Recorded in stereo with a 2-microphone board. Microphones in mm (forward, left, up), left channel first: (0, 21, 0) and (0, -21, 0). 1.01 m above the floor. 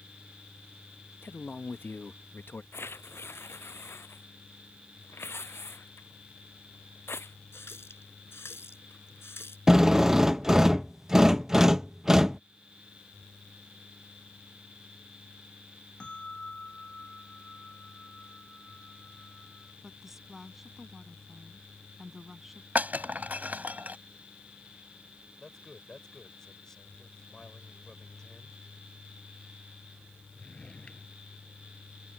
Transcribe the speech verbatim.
Get along with you, retorted. But the splash of the waterfall and the rush of... That's good, that's good, said the senator, smiling and rubbing his hands.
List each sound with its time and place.
1.2 s a man speaking: 60° left (ahead or behind)
2.7 s tearing paper: 80° left
7.5 s a running tap: 80° left
9.7 s a drill: 15° right (ahead or behind)
16.0 s a bell: 25° left (ahead or behind)
19.8 s a woman speaking: 5° right (ahead or behind)
22.8 s breaking glass: 45° right (ahead or behind)
25.4 s a man speaking: 15° left (ahead or behind)
30.4 s a drawer: 25° left (ahead or behind)